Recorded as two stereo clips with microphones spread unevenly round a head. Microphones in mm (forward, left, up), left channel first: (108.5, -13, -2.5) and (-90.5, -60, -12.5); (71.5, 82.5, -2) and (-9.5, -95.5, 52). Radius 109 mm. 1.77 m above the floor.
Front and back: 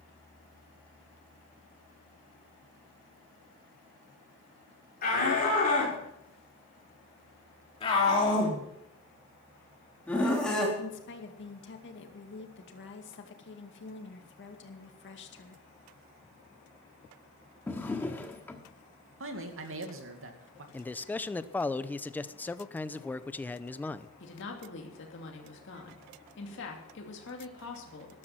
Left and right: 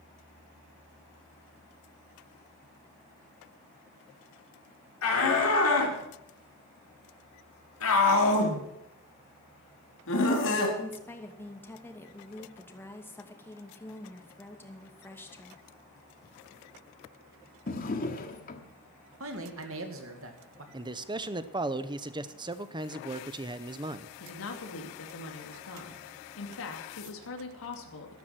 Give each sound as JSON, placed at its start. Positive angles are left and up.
{"t": 5.0, "sound": "a shout", "azimuth_deg": 70, "distance_m": 6.0}
{"t": 10.8, "sound": "a woman speaking", "azimuth_deg": -15, "distance_m": 2.5}
{"t": 17.7, "sound": "a drawer", "azimuth_deg": 70, "distance_m": 1.3}
{"t": 19.2, "sound": "a man speaking", "azimuth_deg": -145, "distance_m": 2.5}
{"t": 20.7, "sound": "a man speaking", "azimuth_deg": -65, "distance_m": 0.8}
{"t": 24.2, "sound": "a woman speaking", "azimuth_deg": 50, "distance_m": 2.5}